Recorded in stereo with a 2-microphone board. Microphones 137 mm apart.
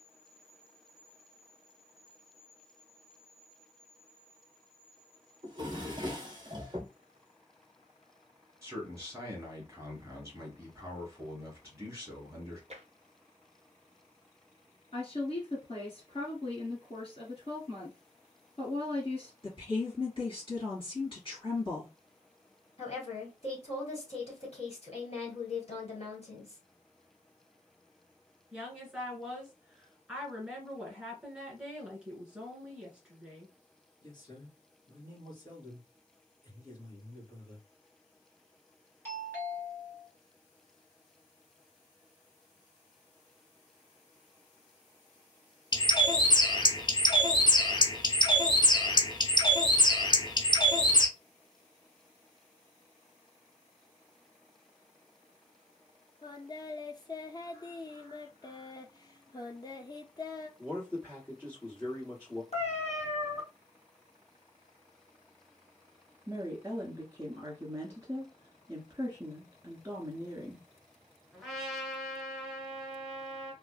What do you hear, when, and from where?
5.4 s a drawer: 35° right (ahead or behind), 1.1 m
8.6 s a man speaking: 20° right (ahead or behind), 1.7 m
12.7 s tapping: 55° right (ahead or behind), 0.7 m
14.9 s a woman speaking: 45° left (ahead or behind), 1.6 m
19.4 s a woman speaking: 40° left (ahead or behind), 2 m
22.8 s a woman speaking: 50° left (ahead or behind), 1.7 m
28.5 s a woman speaking: 5° right (ahead or behind), 1.5 m
34.0 s a man speaking: 30° left (ahead or behind), 1.7 m
39.0 s a doorbell: 20° left (ahead or behind), 1.6 m
45.7 s a bird: 35° left (ahead or behind), 0.6 m
56.2 s singing: 30° left (ahead or behind), 0.5 m
60.6 s a man speaking: 15° left (ahead or behind), 1.8 m
62.5 s a cat meowing: 50° left (ahead or behind), 1.2 m
66.3 s a woman speaking: 20° right (ahead or behind), 1.6 m
71.3 s a trumpet: centre (ahead or behind), 1.3 m